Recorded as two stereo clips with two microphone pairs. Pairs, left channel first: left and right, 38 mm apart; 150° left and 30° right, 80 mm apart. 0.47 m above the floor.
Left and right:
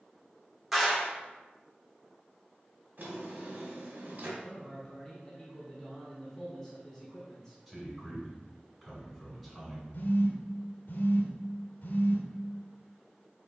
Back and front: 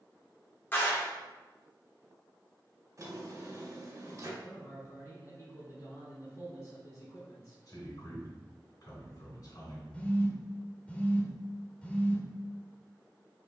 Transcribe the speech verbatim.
For a bar party that equaled the dawn in the fullness of his equipment. City Creek, coming from its height.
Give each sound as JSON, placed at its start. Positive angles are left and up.
{"t": 0.7, "sound": "a clap", "azimuth_deg": -170, "distance_m": 1.0}
{"t": 3.0, "sound": "a drawer", "azimuth_deg": -70, "distance_m": 1.3}
{"t": 4.4, "sound": "a man speaking", "azimuth_deg": 155, "distance_m": 1.4}
{"t": 7.7, "sound": "a man speaking", "azimuth_deg": -175, "distance_m": 1.9}
{"t": 9.9, "sound": "a phone buzzing", "azimuth_deg": 80, "distance_m": 0.6}